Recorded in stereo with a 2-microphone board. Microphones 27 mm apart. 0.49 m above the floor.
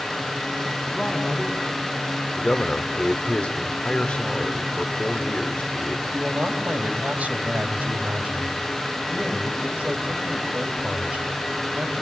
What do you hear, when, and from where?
0.9 s a man speaking: 5° left (ahead or behind), 4 m
2.4 s a man speaking: 50° left (ahead or behind), 1.3 m
6.1 s a man speaking: 65° right (ahead or behind), 3 m